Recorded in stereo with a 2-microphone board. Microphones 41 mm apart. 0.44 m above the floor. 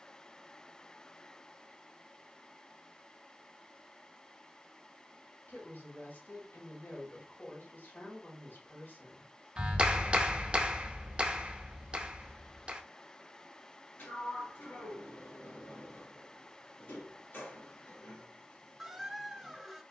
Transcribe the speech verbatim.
Pitt was arrested and the note, of course, was found on his person.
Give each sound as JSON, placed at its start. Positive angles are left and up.
{"t": 5.5, "sound": "a woman speaking", "side_deg": 50, "distance_m": 2.0}
{"t": 9.6, "sound": "a clap", "side_deg": -20, "distance_m": 0.6}
{"t": 14.0, "sound": "a sliding door", "side_deg": 60, "distance_m": 2.5}
{"t": 18.8, "sound": "a squeak", "side_deg": -5, "distance_m": 0.6}